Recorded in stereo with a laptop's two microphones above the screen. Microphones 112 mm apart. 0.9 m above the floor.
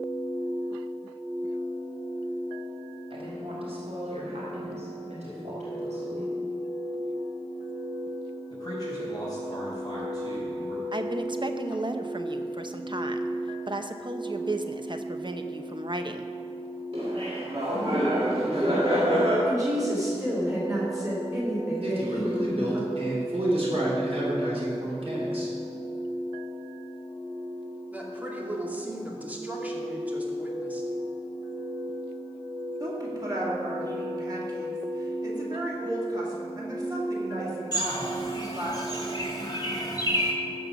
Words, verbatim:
I didn't want to spoil your happiness, Minty faltered lustily. The creatures had lost the art of fire too. Were... I've been expecting a letter from you for some time, but I suppose your business has prevented you from writing. Jesus still had not said anything. If you would quickly build and fully describe an advertising for mechanics. That pretty little scene of destruction we've just witnessed. Don't be put out about eating pancakes. It's a very old custom, and there's something nice about it.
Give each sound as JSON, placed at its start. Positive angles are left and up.
{"t": 3.1, "sound": "a woman speaking", "side_deg": -55, "distance_m": 3.5}
{"t": 8.5, "sound": "a man speaking", "side_deg": 35, "distance_m": 5.0}
{"t": 10.9, "sound": "a woman speaking", "side_deg": -45, "distance_m": 0.7}
{"t": 16.9, "sound": "laughter", "side_deg": -55, "distance_m": 1.9}
{"t": 19.4, "sound": "a woman speaking", "side_deg": -35, "distance_m": 3.5}
{"t": 21.8, "sound": "a man speaking", "side_deg": -60, "distance_m": 3.5}
{"t": 27.9, "sound": "a woman speaking", "side_deg": -15, "distance_m": 2.5}
{"t": 32.8, "sound": "a woman speaking", "side_deg": -35, "distance_m": 2.5}
{"t": 37.7, "sound": "a bird", "side_deg": 35, "distance_m": 2.5}